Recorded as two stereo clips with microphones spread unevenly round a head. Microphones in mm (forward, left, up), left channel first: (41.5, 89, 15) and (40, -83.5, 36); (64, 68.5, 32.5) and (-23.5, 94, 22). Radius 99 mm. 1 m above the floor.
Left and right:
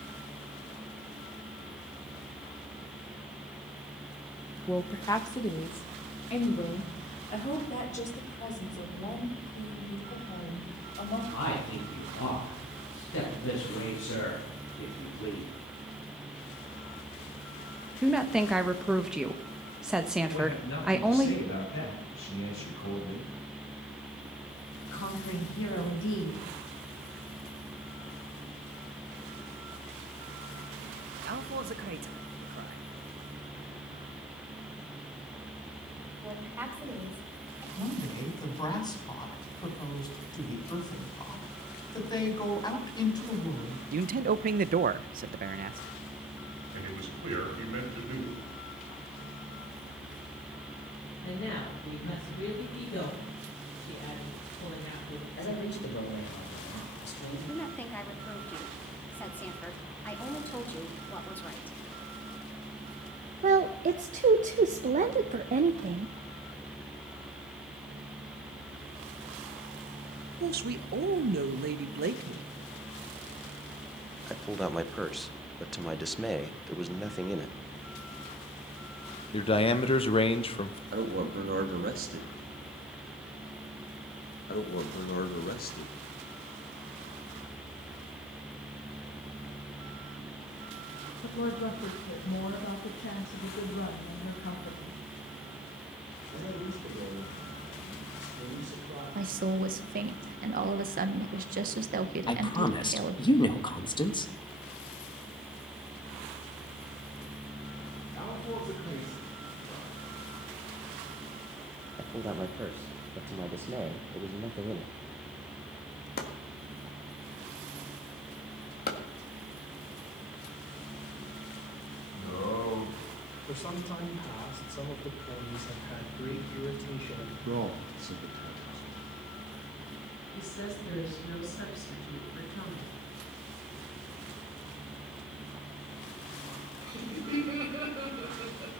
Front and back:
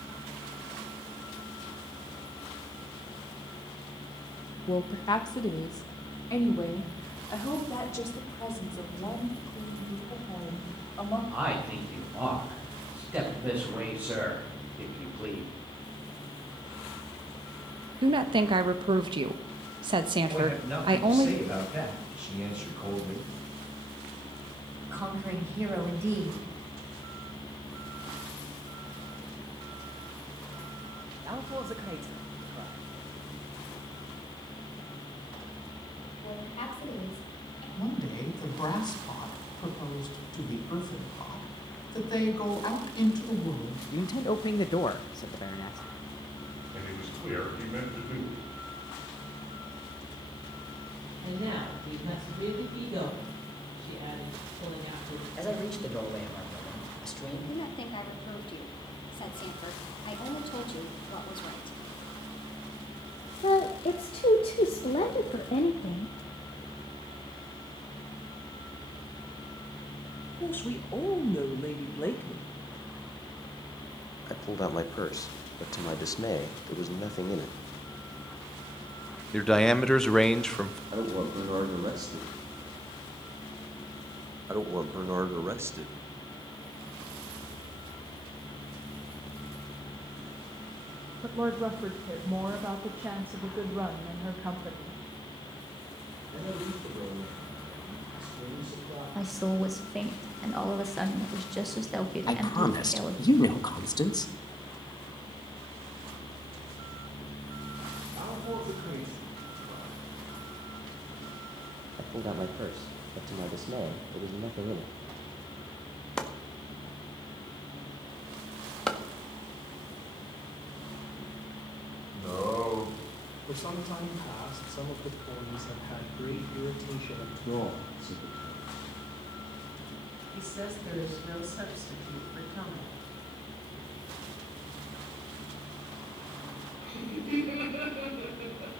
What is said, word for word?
Well, perhaps it is. Anyway, I hope that just the presence of one clean, beautiful home among... I think you are. Step this way, sir, if you please. Do not think I reproved you, said Sanford. Well, I only... to say about that, she answered coldly. Conquering hero indeed. Helpful as a crater. Well, perhaps it is. One day, the brass pot proposed to the earthen pot that they go out into the world. You intend opening the door, said the Baroness. And it is clear he meant to do. And now, we must really be going, she added, pulling out her... As I reached the doorway of my room, a strange... Do not think I reproved you, said Sanford. I only told you what was right. Well, it's too, too splendid for anything. Of course, we all know Lady Blakeney. I pulled out my purse, but to my dismay, there was nothing in it. Your diameters range from... I don't want Bernard arrested. I don't want Bernard arrested. But Lord Rufford cared more about the chance of a good run than her company. My soul was faint, and all of a sudden it was just as though it had emptied. I promised. You know, Constance. I pulled out my purse, but to my dismay, there was nothing in it. For some time past, some of the ponies have had great irritation and withdrawal. He says there is no substitute for time.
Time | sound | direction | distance
4.7 | a woman speaking | 10° left | 0.8 m
11.3 | a man speaking | 95° left | 4.5 m
18.0 | a woman speaking | straight behind | 1.0 m
20.3 | a man speaking | 90° left | 5 m
24.8 | a woman speaking | 100° left | 5.5 m
31.2 | a man speaking | 130° right | 1.0 m
36.2 | a woman speaking | 10° right | 3 m
37.8 | a woman speaking | 25° left | 3.5 m
43.9 | a man speaking | 60° right | 0.6 m
46.7 | a man speaking | 120° right | 3.5 m
51.2 | a woman speaking | 135° left | 8.5 m
55.4 | a man speaking | 65° left | 3.5 m
57.5 | a woman speaking | 10° left | 2.5 m
63.4 | a woman speaking | 45° right | 0.8 m
70.4 | a woman speaking | 90° right | 0.9 m
74.3 | a man speaking | 10° left | 0.9 m
79.3 | a man speaking | 75° left | 0.8 m
80.9 | a man speaking | 135° right | 1.4 m
84.5 | a man speaking | 110° left | 1.4 m
91.2 | a woman speaking | 95° left | 1.6 m
96.3 | a man speaking | 145° right | 3.5 m
99.2 | a woman speaking | 115° right | 1.1 m
102.3 | a woman speaking | 30° left | 1.5 m
108.1 | a man speaking | 160° left | 3 m
112.0 | a man speaking | 170° right | 0.9 m
116.2 | chopping | 65° left | 1.8 m
122.1 | a man speaking | 80° left | 4.5 m
123.5 | a man speaking | 30° left | 3 m
127.5 | a man speaking | 65° right | 1.2 m
130.3 | a woman speaking | 100° left | 7 m
136.8 | laughter | 160° right | 4 m